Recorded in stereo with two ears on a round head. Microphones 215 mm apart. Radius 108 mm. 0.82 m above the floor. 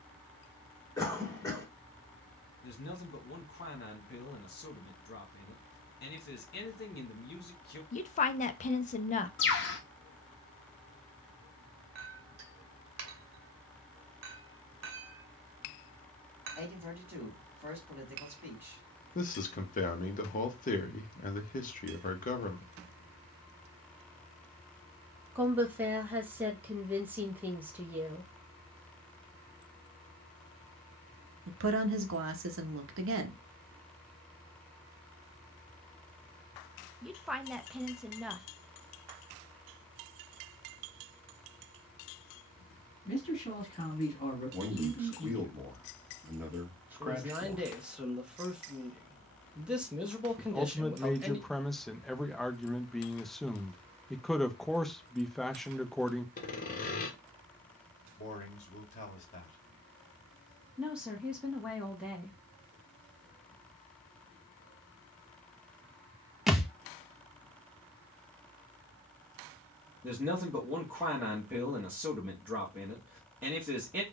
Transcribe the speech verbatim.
There's nothing but one quinine pill and a soda mint drop in it. And if there's anything in the music you'll... You'd find that penance enough. eighteen thirty-two. First political speech. This is confounding the whole theory and the history of our government. Combeferre has said convincing things to you. He put on his glasses and looked again. You'd find that penance enough. Mister Shaw's comedies are repeating. One squealed more. Another scratched more. It was nine days from the first meeting. This miserable condition. Ultimate major any... premise in every argument being assumed. It could, of course, be fashioned according... Borings will tell us that. No, sir. He's been away all day. There's nothing but one quinine pill and a soda mint drop in it. And if there's...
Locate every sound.
1.0 s a cough: 15° left (ahead or behind), 1.7 m
2.6 s a man speaking: 45° left (ahead or behind), 1.4 m
7.9 s a woman speaking: 30° left (ahead or behind), 0.5 m
9.4 s a bird: 50° left (ahead or behind), 0.8 m
11.9 s a clink: 55° right (ahead or behind), 1.0 m
16.6 s a man speaking: 10° right (ahead or behind), 1.8 m
19.1 s a man speaking: 35° left (ahead or behind), 0.8 m
25.4 s a woman speaking: 10° right (ahead or behind), 0.8 m
31.5 s a woman speaking: 55° right (ahead or behind), 0.7 m
37.0 s a woman speaking: centre (ahead or behind), 0.5 m
43.0 s a man speaking: 25° left (ahead or behind), 2 m
44.5 s a man speaking: 10° right (ahead or behind), 1.2 m
47.0 s a man speaking: 5° right (ahead or behind), 0.9 m
50.4 s a man speaking: centre (ahead or behind), 0.6 m
56.4 s sawing: 35° left (ahead or behind), 1.0 m
58.2 s a man speaking: 30° left (ahead or behind), 1.4 m
60.8 s a woman speaking: 5° right (ahead or behind), 1.1 m
66.5 s a thud: centre (ahead or behind), 0.6 m
70.0 s a man speaking: 10° right (ahead or behind), 1.2 m